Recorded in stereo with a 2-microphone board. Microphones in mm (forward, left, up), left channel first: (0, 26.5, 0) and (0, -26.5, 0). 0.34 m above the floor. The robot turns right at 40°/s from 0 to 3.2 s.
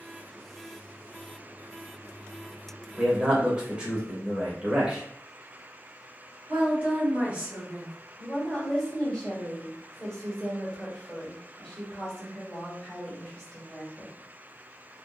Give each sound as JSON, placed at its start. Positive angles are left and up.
{"t": 3.0, "sound": "a man speaking", "side_deg": -25, "distance_m": 1.0}
{"t": 6.5, "sound": "a woman speaking", "side_deg": -25, "distance_m": 1.6}
{"t": 8.2, "sound": "a woman speaking", "side_deg": 15, "distance_m": 1.1}